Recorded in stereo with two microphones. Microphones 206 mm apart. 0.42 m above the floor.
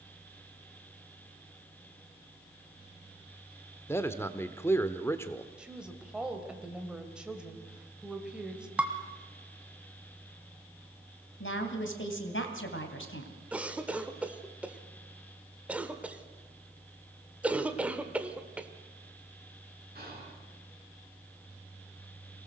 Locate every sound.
3.9 s a man speaking: 10° left (ahead or behind), 1.0 m
5.6 s a woman speaking: 5° right (ahead or behind), 2.5 m
8.8 s dishes clattering: 5° right (ahead or behind), 1.9 m
11.4 s a woman speaking: 70° left (ahead or behind), 2.5 m
13.5 s a cough: 5° right (ahead or behind), 1.4 m
19.9 s whispering: 50° right (ahead or behind), 6.5 m